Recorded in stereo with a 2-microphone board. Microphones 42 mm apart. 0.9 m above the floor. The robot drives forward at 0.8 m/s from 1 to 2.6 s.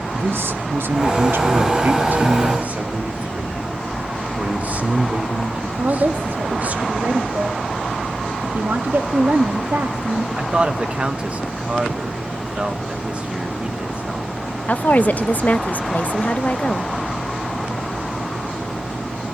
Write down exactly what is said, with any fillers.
This was in the winter of eighteen seventy-three, when Slim Golding... Well, this is what you should be ready for. If you want to get through London fast, then... I thought of the Countess of Carbury. Felt that Mister Edith felt. How far is it to this Matthews place, and how do I go?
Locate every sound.
0.1 s a man speaking: 75° right (ahead or behind), 1.4 m; by 6.8 s 40° right (ahead or behind), 2 m
5.8 s a woman speaking: 65° right (ahead or behind), 1.2 m
10.4 s a man speaking: 30° right (ahead or behind), 1.0 m
14.7 s a woman speaking: 45° left (ahead or behind), 0.8 m